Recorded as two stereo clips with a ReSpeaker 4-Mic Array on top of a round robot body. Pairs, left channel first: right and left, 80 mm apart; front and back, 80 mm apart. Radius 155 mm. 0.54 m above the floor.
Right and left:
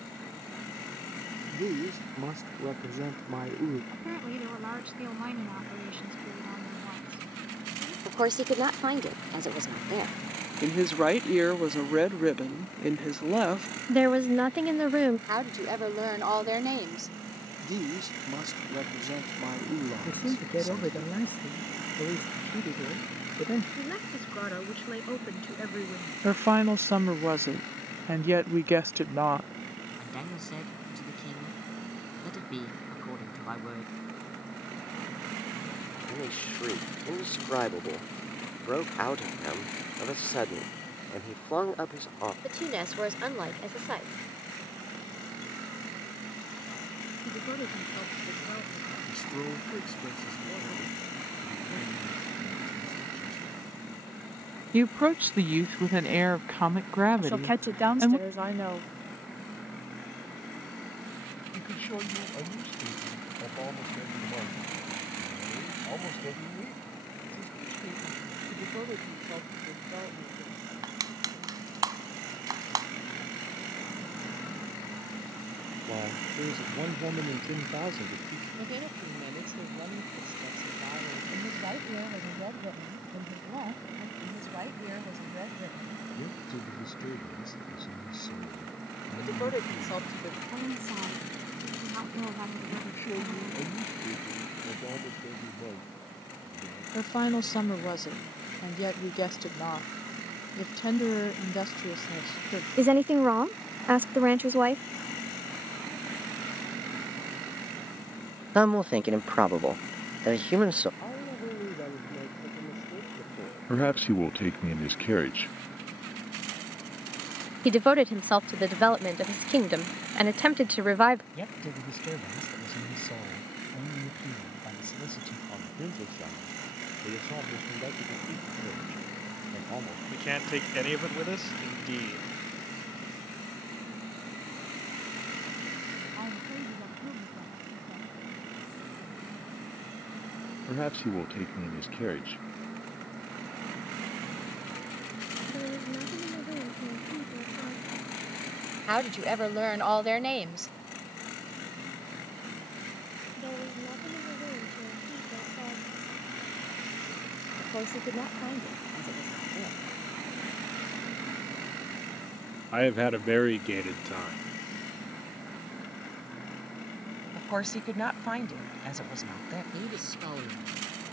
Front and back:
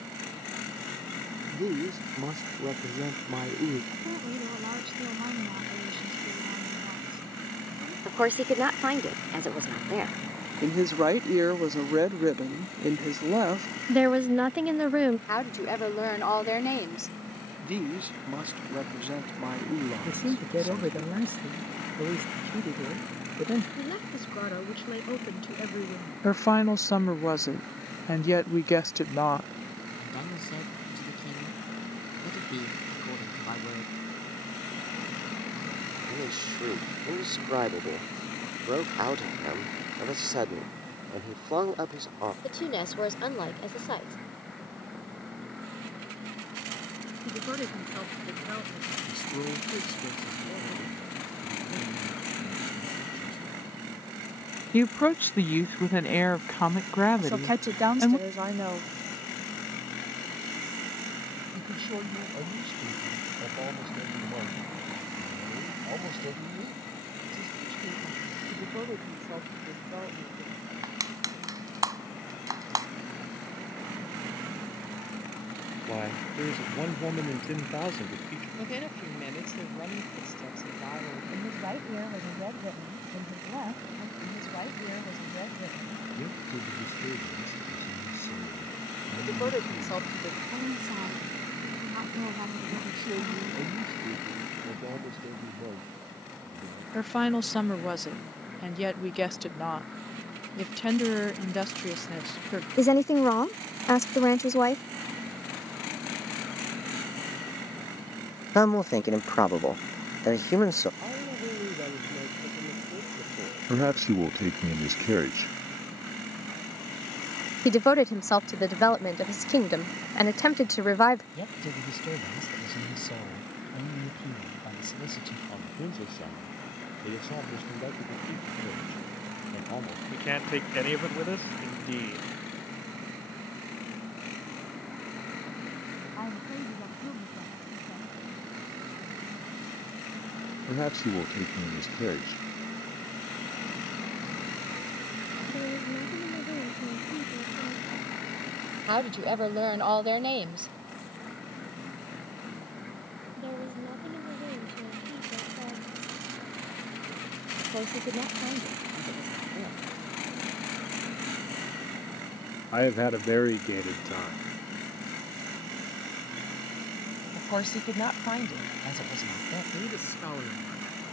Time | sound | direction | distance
1.5 | a man speaking | 140° left | ?
3.9 | a woman speaking | 165° left | ?
8.1 | a woman speaking | 110° left | ?
10.6 | a woman speaking | 165° left | ?
13.9 | a woman speaking | 135° left | ?
15.3 | a woman speaking | 50° left | ?
17.6 | a man speaking | 115° left | ?
20.0 | a man speaking | 140° right | ?
23.8 | a woman speaking | 15° right | ?
26.2 | a woman speaking | 40° left | ?
30.0 | a man speaking | 5° right | ?
36.1 | a man speaking | 160° right | ?
42.4 | a woman speaking | 15° left | ?
47.2 | a woman speaking | 110° right | ?
49.1 | a man speaking | 10° right | ?
54.7 | a woman speaking | 45° left | ?
57.2 | a woman speaking | 145° left | ?
61.5 | a man speaking | 160° right | ?
68.5 | a woman speaking | 130° left | ?
70.8 | crushing | 135° left | ?
75.9 | a man speaking | 75° left | ?
78.6 | a woman speaking | 80° left | ?
81.3 | a woman speaking | 120° left | ?
84.2 | a woman speaking | 35° left | ?
86.2 | a man speaking | 60° right | ?
89.2 | a woman speaking | 45° right | ?
90.5 | a woman speaking | 150° left | ?
92.7 | a man speaking | 150° right | ?
96.9 | a woman speaking | 90° right | ?
102.8 | a woman speaking | 30° left | ?
108.5 | a man speaking | 20° left | ?
111.0 | a woman speaking | 140° right | ?
113.7 | a man speaking | 150° right | ?
117.7 | a woman speaking | 25° left | ?
121.3 | a man speaking | 15° right | ?
125.5 | a man speaking | 15° left | ?
130.1 | a man speaking | 5° left | ?
136.2 | a woman speaking | 60° left | ?
140.7 | a man speaking | 25° right | ?
145.5 | a woman speaking | 35° right | ?
148.9 | a woman speaking | 175° left | ?
153.4 | a woman speaking | 170° right | ?
157.6 | a woman speaking | 155° right | ?
162.7 | a man speaking | straight ahead | ?
167.3 | a woman speaking | 5° right | ?
169.7 | a man speaking | 65° left | ?